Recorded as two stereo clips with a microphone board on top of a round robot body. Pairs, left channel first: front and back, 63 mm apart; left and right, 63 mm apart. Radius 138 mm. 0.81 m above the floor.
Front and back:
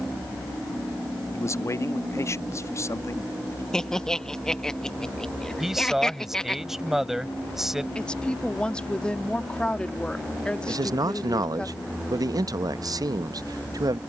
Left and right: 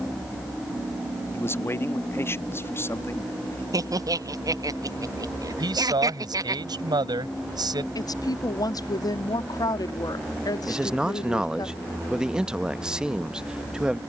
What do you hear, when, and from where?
1.3 s a man speaking: 40° left
3.7 s laughter: 80° right
5.6 s a man speaking: 95° right
8.0 s a woman speaking: 75° left
10.7 s a man speaking: 170° right